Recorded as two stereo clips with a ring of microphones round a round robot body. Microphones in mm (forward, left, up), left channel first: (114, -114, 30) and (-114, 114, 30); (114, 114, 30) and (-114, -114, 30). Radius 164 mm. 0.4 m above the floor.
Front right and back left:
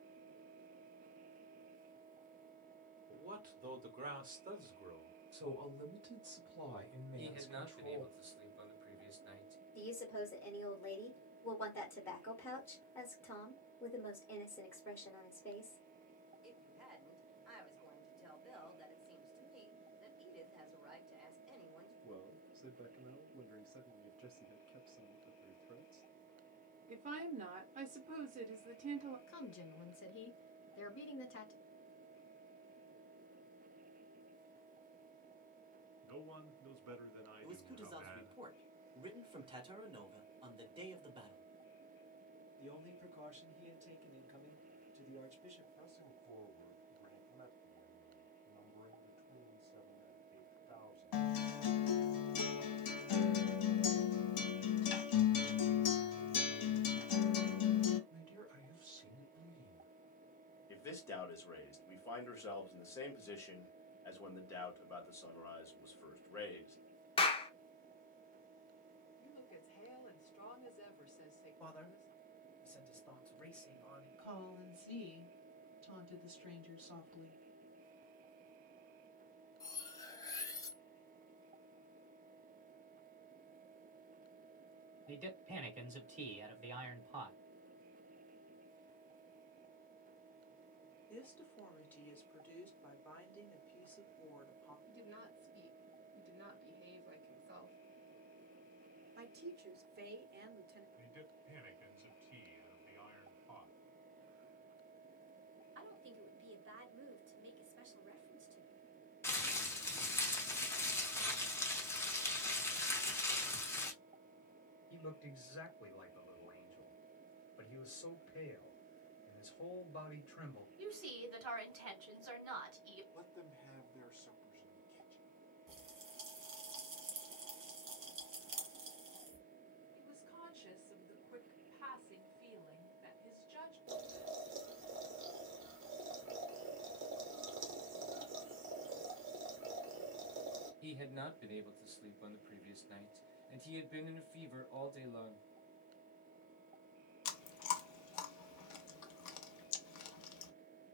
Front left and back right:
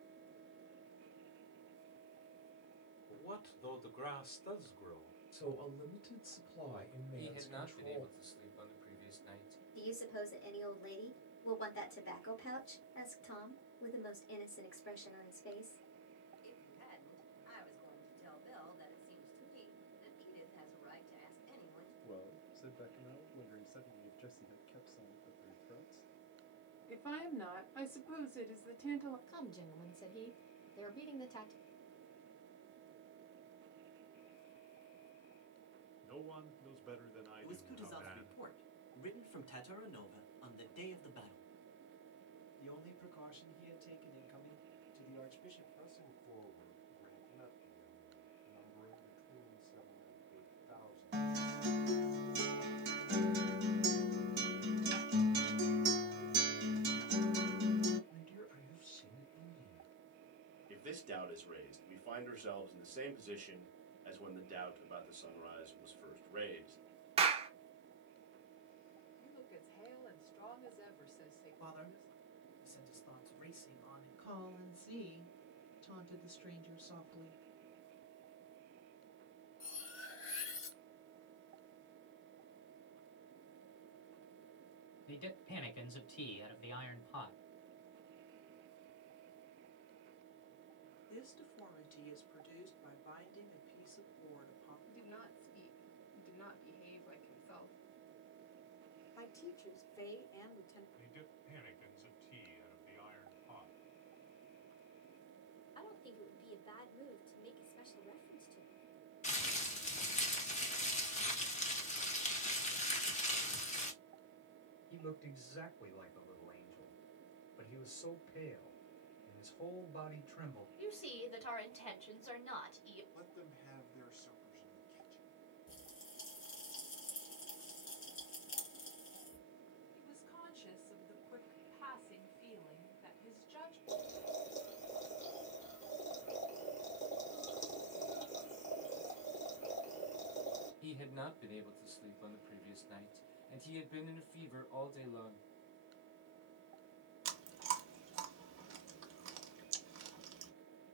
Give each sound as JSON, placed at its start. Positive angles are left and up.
{"t": 3.1, "sound": "a man speaking", "azimuth_deg": 85, "distance_m": 1.2}
{"t": 5.3, "sound": "a woman speaking", "azimuth_deg": 95, "distance_m": 1.8}
{"t": 7.2, "sound": "a man speaking", "azimuth_deg": 115, "distance_m": 1.3}
{"t": 9.8, "sound": "a woman speaking", "azimuth_deg": 35, "distance_m": 1.4}
{"t": 16.4, "sound": "a woman speaking", "azimuth_deg": 45, "distance_m": 1.6}
{"t": 22.0, "sound": "a man speaking", "azimuth_deg": 95, "distance_m": 1.7}
{"t": 26.9, "sound": "a woman speaking", "azimuth_deg": 120, "distance_m": 0.8}
{"t": 29.3, "sound": "a woman speaking", "azimuth_deg": -25, "distance_m": 0.9}
{"t": 36.0, "sound": "a man speaking", "azimuth_deg": 135, "distance_m": 1.1}
{"t": 37.4, "sound": "a man speaking", "azimuth_deg": 65, "distance_m": 1.3}
{"t": 42.6, "sound": "a man speaking", "azimuth_deg": 70, "distance_m": 2.5}
{"t": 45.8, "sound": "a man speaking", "azimuth_deg": 75, "distance_m": 2.5}
{"t": 51.1, "sound": "a guitar", "azimuth_deg": -75, "distance_m": 1.0}
{"t": 58.1, "sound": "a man speaking", "azimuth_deg": 105, "distance_m": 2.0}
{"t": 60.7, "sound": "a man speaking", "azimuth_deg": -115, "distance_m": 1.4}
{"t": 67.2, "sound": "a clap", "azimuth_deg": -95, "distance_m": 0.7}
{"t": 69.2, "sound": "a woman speaking", "azimuth_deg": -15, "distance_m": 1.4}
{"t": 71.6, "sound": "a man speaking", "azimuth_deg": 40, "distance_m": 1.5}
{"t": 74.2, "sound": "a woman speaking", "azimuth_deg": 85, "distance_m": 2.5}
{"t": 79.6, "sound": "cutlery clinking", "azimuth_deg": 30, "distance_m": 0.7}
{"t": 85.1, "sound": "a man speaking", "azimuth_deg": 70, "distance_m": 1.6}
{"t": 91.1, "sound": "a woman speaking", "azimuth_deg": 35, "distance_m": 1.2}
{"t": 94.9, "sound": "a woman speaking", "azimuth_deg": 80, "distance_m": 2.5}
{"t": 99.2, "sound": "a woman speaking", "azimuth_deg": 115, "distance_m": 0.8}
{"t": 101.0, "sound": "a man speaking", "azimuth_deg": 55, "distance_m": 2.0}
{"t": 105.8, "sound": "a woman speaking", "azimuth_deg": 115, "distance_m": 1.0}
{"t": 109.2, "sound": "crumpling", "azimuth_deg": 25, "distance_m": 0.8}
{"t": 114.9, "sound": "a man speaking", "azimuth_deg": -5, "distance_m": 1.4}
{"t": 120.8, "sound": "a woman speaking", "azimuth_deg": 110, "distance_m": 1.4}
{"t": 123.1, "sound": "a man speaking", "azimuth_deg": 35, "distance_m": 1.1}
{"t": 125.7, "sound": "a pop", "azimuth_deg": 100, "distance_m": 2.0}
{"t": 129.9, "sound": "a woman speaking", "azimuth_deg": 110, "distance_m": 1.5}
{"t": 133.9, "sound": "boiling", "azimuth_deg": 105, "distance_m": 0.9}
{"t": 140.8, "sound": "a man speaking", "azimuth_deg": 80, "distance_m": 1.7}
{"t": 147.2, "sound": "chewing", "azimuth_deg": -80, "distance_m": 0.7}